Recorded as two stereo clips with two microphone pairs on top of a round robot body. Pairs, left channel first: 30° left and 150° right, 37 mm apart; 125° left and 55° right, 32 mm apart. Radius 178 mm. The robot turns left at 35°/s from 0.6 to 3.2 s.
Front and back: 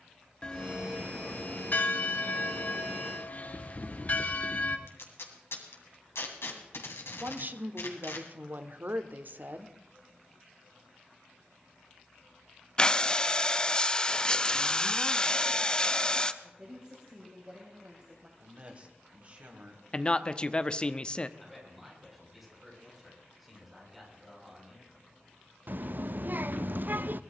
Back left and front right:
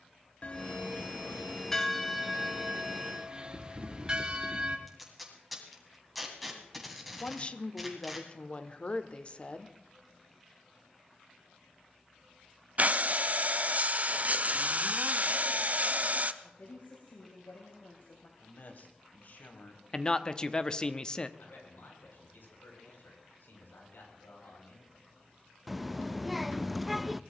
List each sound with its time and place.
0.4 s a bell: 90° left, 2 m; by 4.8 s straight ahead, 2 m
4.9 s tape being pulled: 35° left, 2.5 m
7.2 s a woman speaking: straight behind, 1.4 m
12.8 s breathing: 30° right, 1.0 m
16.4 s a woman speaking: 145° left, 3.5 m
18.4 s a man speaking: 155° left, 3 m
19.9 s a man speaking: 75° left, 1.1 m
21.4 s a man speaking: 125° left, 8 m
25.7 s a child speaking: 135° right, 0.7 m